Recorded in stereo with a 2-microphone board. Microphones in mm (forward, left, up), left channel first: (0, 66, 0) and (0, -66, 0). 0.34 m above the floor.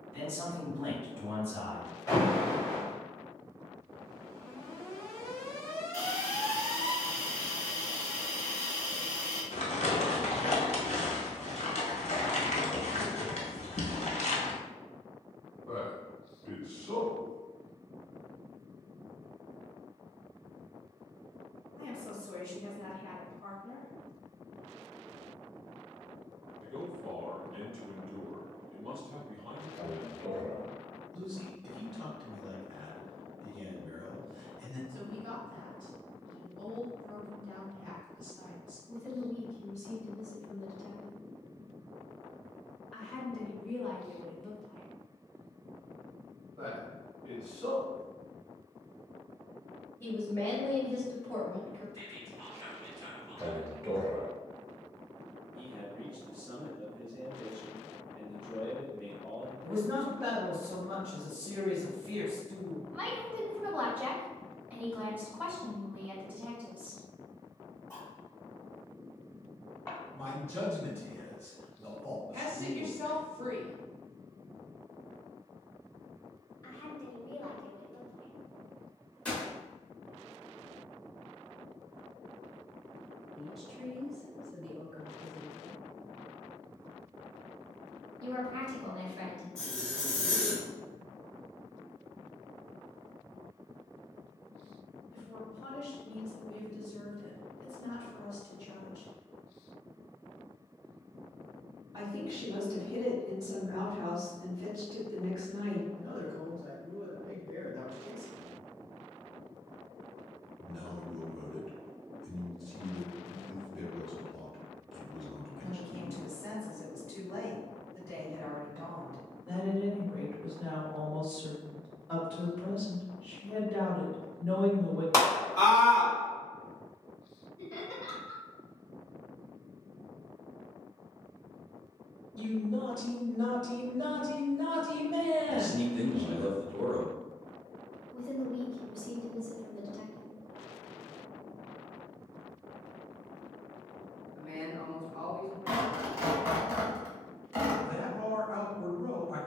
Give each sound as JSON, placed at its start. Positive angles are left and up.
{"t": 0.1, "sound": "a man speaking", "side_deg": -20, "distance_m": 1.8}
{"t": 2.1, "sound": "an alarm", "side_deg": 30, "distance_m": 1.3}
{"t": 5.9, "sound": "a hiss", "side_deg": -20, "distance_m": 1.2}
{"t": 9.5, "sound": "crumpling", "side_deg": 75, "distance_m": 0.6}
{"t": 15.7, "sound": "a man speaking", "side_deg": 10, "distance_m": 1.9}
{"t": 21.8, "sound": "a woman speaking", "side_deg": -30, "distance_m": 1.3}
{"t": 26.6, "sound": "a man speaking", "side_deg": -45, "distance_m": 1.4}
{"t": 29.7, "sound": "a man speaking", "side_deg": -25, "distance_m": 1.0}
{"t": 31.1, "sound": "a man speaking", "side_deg": -5, "distance_m": 1.3}
{"t": 34.9, "sound": "a woman speaking", "side_deg": 40, "distance_m": 1.9}
{"t": 38.9, "sound": "a woman speaking", "side_deg": 25, "distance_m": 1.8}
{"t": 42.9, "sound": "a woman speaking", "side_deg": 5, "distance_m": 0.9}
{"t": 46.6, "sound": "a man speaking", "side_deg": -30, "distance_m": 1.6}
{"t": 50.0, "sound": "a woman speaking", "side_deg": 20, "distance_m": 1.3}
{"t": 51.9, "sound": "whispering", "side_deg": 30, "distance_m": 1.7}
{"t": 53.4, "sound": "a man speaking", "side_deg": -25, "distance_m": 1.0}
{"t": 55.5, "sound": "a man speaking", "side_deg": 15, "distance_m": 1.2}
{"t": 59.6, "sound": "a man speaking", "side_deg": -20, "distance_m": 1.0}
{"t": 62.9, "sound": "a woman speaking", "side_deg": -10, "distance_m": 1.6}
{"t": 67.9, "sound": "cutlery clinking", "side_deg": 20, "distance_m": 0.8}
{"t": 70.1, "sound": "a man speaking", "side_deg": 20, "distance_m": 1.7}
{"t": 72.3, "sound": "a woman speaking", "side_deg": -20, "distance_m": 1.0}
{"t": 76.6, "sound": "a woman speaking", "side_deg": 30, "distance_m": 1.1}
{"t": 79.2, "sound": "a gunshot", "side_deg": 10, "distance_m": 0.8}
{"t": 83.3, "sound": "a woman speaking", "side_deg": 0, "distance_m": 1.1}
{"t": 88.2, "sound": "a woman speaking", "side_deg": -35, "distance_m": 1.0}
{"t": 89.5, "sound": "a zipper", "side_deg": 5, "distance_m": 1.7}
{"t": 95.1, "sound": "a woman speaking", "side_deg": 35, "distance_m": 1.8}
{"t": 101.9, "sound": "a woman speaking", "side_deg": -30, "distance_m": 1.4}
{"t": 106.0, "sound": "a man speaking", "side_deg": -30, "distance_m": 1.5}
{"t": 110.6, "sound": "a man speaking", "side_deg": 0, "distance_m": 1.0}
{"t": 115.6, "sound": "a woman speaking", "side_deg": 20, "distance_m": 1.7}
{"t": 119.5, "sound": "a woman speaking", "side_deg": -15, "distance_m": 1.5}
{"t": 125.1, "sound": "a scream", "side_deg": 25, "distance_m": 1.4}
{"t": 127.6, "sound": "laughter", "side_deg": 25, "distance_m": 1.0}
{"t": 132.4, "sound": "a woman speaking", "side_deg": -35, "distance_m": 1.0}
{"t": 135.5, "sound": "a man speaking", "side_deg": -5, "distance_m": 0.9}
{"t": 138.1, "sound": "a woman speaking", "side_deg": 35, "distance_m": 1.4}
{"t": 144.3, "sound": "a man speaking", "side_deg": 5, "distance_m": 1.9}
{"t": 145.7, "sound": "tearing paper", "side_deg": -20, "distance_m": 0.7}
{"t": 147.8, "sound": "a man speaking", "side_deg": 30, "distance_m": 1.4}